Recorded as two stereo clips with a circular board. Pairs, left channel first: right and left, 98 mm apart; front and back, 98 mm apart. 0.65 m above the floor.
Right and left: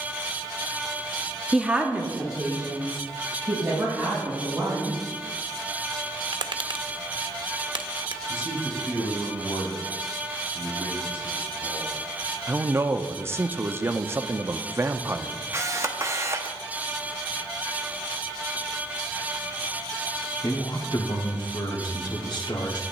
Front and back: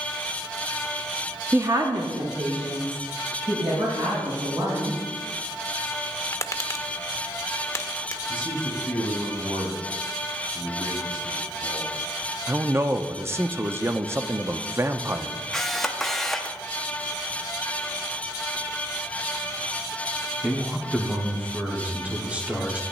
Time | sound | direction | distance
1.5 | a woman speaking | 170° left | 0.6 m
6.3 | tapping | 55° left | 0.6 m
8.3 | a man speaking | 150° right | 4.5 m
12.5 | a man speaking | 135° left | 0.6 m
15.5 | a camera shutter | 85° left | 0.8 m
20.4 | a man speaking | 110° right | 1.6 m